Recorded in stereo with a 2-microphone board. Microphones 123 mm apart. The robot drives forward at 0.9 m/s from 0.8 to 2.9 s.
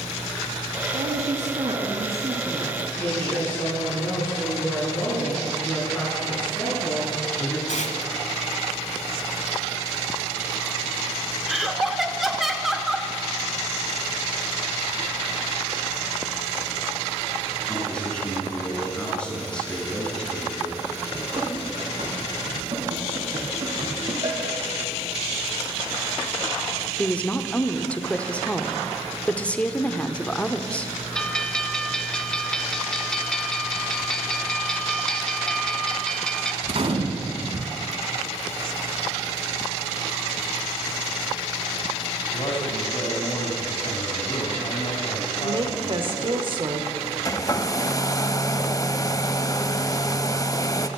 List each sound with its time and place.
0.9 s a woman speaking: 75° right (ahead or behind), 3.5 m; by 3.6 s 50° right (ahead or behind), 4 m
3.0 s a woman speaking: 10° left (ahead or behind), 7 m
7.7 s tearing paper: 75° left (ahead or behind), 1.5 m
11.5 s laughter: centre (ahead or behind), 0.8 m
17.7 s a man speaking: 5° left (ahead or behind), 4.5 m
21.1 s running footsteps: 55° right (ahead or behind), 7.5 m; by 24.1 s 50° right (ahead or behind), 5 m
24.2 s a cowbell: 60° right (ahead or behind), 4 m
27.0 s a woman speaking: 10° left (ahead or behind), 0.8 m
31.1 s a bell: 5° left (ahead or behind), 0.8 m
36.6 s a gunshot: 55° right (ahead or behind), 1.2 m
42.3 s a man speaking: 45° left (ahead or behind), 2.5 m
45.4 s a woman speaking: 45° right (ahead or behind), 1.5 m
47.2 s a hair dryer: 30° left (ahead or behind), 0.6 m